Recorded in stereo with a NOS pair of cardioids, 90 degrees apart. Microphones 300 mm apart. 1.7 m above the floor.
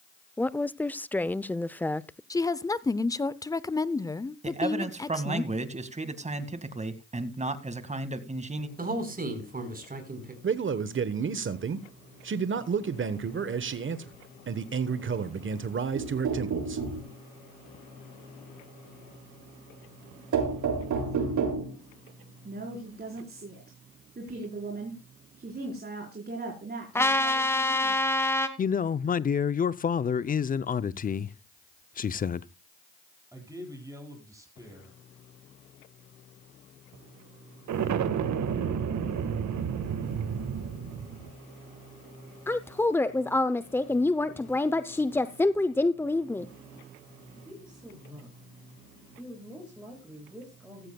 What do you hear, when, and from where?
0.4 s a woman speaking: 5° left, 0.5 m
2.3 s a woman speaking: 10° left, 0.7 m
4.4 s a man speaking: 20° right, 2 m
8.8 s a man speaking: 30° right, 4.5 m
10.4 s a man speaking: 40° right, 1.2 m
15.9 s knocking: 70° right, 7.5 m
22.4 s a woman speaking: 30° right, 4.5 m
26.9 s a trumpet: 5° left, 2 m
28.6 s a man speaking: 30° left, 0.6 m
33.3 s a man speaking: 10° right, 10 m
37.7 s an explosion: 70° right, 1.7 m
42.5 s a woman speaking: 5° left, 0.7 m
47.4 s a woman speaking: 5° right, 7.5 m